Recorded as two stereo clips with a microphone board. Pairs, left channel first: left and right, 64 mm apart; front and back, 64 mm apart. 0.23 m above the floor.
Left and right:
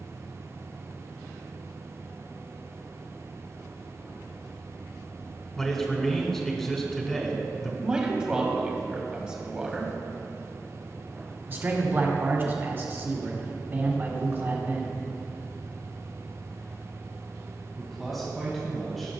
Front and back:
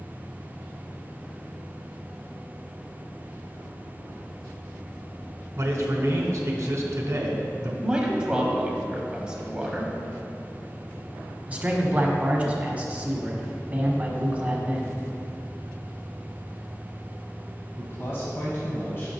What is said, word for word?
but its remains exist today. The Michael drop you for a glass of water. A string of black barges passes seaward, manned by blue-clad men. Who classify too much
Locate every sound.
5.6 s a man speaking: 175° left, 1.2 m
7.8 s a man speaking: 135° right, 1.4 m
11.5 s a man speaking: 125° right, 1.7 m
17.8 s a man speaking: straight ahead, 1.8 m